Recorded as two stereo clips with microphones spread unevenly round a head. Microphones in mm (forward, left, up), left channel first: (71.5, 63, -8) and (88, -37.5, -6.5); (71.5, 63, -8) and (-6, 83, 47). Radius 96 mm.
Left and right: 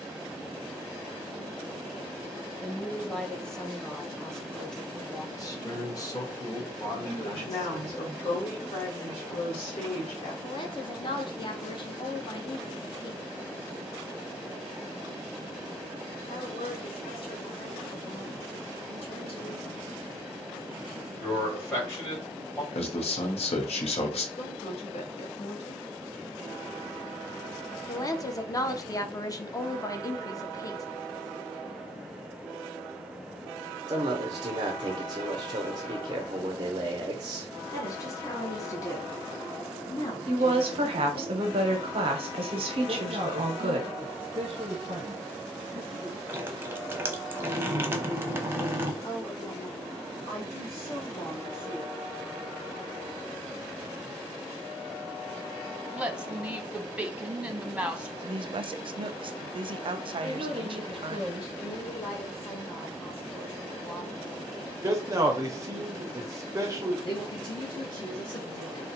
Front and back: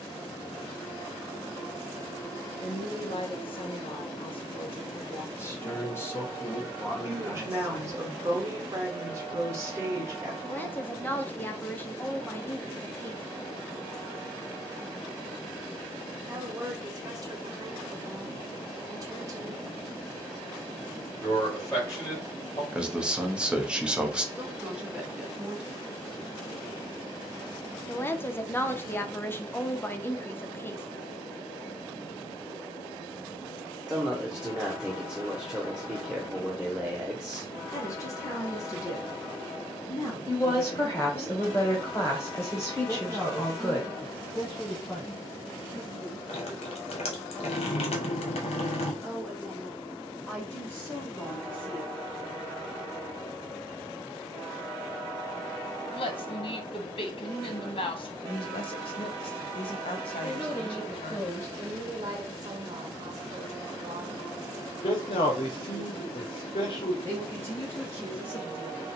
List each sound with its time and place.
2.6 s a woman speaking: 15° left, 1.0 m
5.3 s a man speaking: 45° left, 1.3 m
7.0 s a woman speaking: 140° left, 1.0 m
10.4 s a woman speaking: 65° left, 0.9 m
16.2 s a woman speaking: 150° left, 1.0 m
21.2 s a man speaking: 40° left, 2.5 m
22.7 s a man speaking: 105° left, 0.7 m
24.4 s a woman speaking: 100° left, 1.2 m
27.9 s a woman speaking: 45° left, 0.7 m
33.9 s a man speaking: 135° right, 0.5 m
37.7 s a woman speaking: 60° left, 0.7 m
40.3 s a woman speaking: 105° right, 0.7 m
42.9 s a man speaking: 110° right, 0.9 m
46.3 s dripping: 20° right, 0.8 m
49.0 s a woman speaking: 70° left, 1.2 m
55.9 s a woman speaking: straight ahead, 0.9 m
58.2 s a woman speaking: 45° right, 0.5 m
60.2 s a woman speaking: 105° right, 0.8 m
61.6 s a woman speaking: 145° left, 1.1 m
64.8 s a man speaking: 75° right, 0.6 m
67.0 s a man speaking: 60° left, 0.9 m